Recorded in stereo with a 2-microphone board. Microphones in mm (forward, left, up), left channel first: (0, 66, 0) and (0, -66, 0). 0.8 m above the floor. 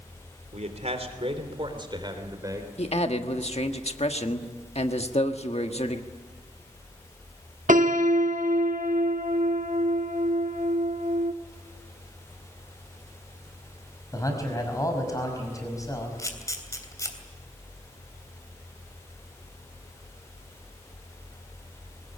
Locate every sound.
0.5 s a man speaking: 60° right (ahead or behind), 3 m; by 2.7 s 25° right (ahead or behind), 4 m
2.8 s a man speaking: 50° left (ahead or behind), 1.5 m
7.7 s a piano: 75° right (ahead or behind), 1.3 m
14.1 s a man speaking: 25° left (ahead or behind), 5.5 m
16.2 s a camera shutter: 25° left (ahead or behind), 3 m